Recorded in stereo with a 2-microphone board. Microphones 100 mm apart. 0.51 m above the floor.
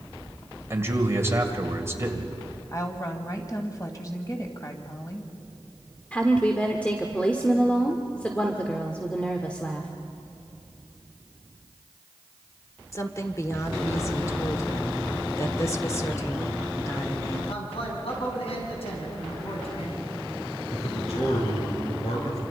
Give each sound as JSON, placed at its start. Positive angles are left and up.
{"t": 0.7, "sound": "a man speaking", "side_deg": -25, "distance_m": 2.5}
{"t": 2.7, "sound": "a woman speaking", "side_deg": 35, "distance_m": 2.5}
{"t": 6.1, "sound": "a woman speaking", "side_deg": 15, "distance_m": 1.4}
{"t": 12.9, "sound": "a woman speaking", "side_deg": 30, "distance_m": 1.5}
{"t": 17.5, "sound": "a man speaking", "side_deg": 75, "distance_m": 4.5}
{"t": 20.7, "sound": "a man speaking", "side_deg": 80, "distance_m": 6.5}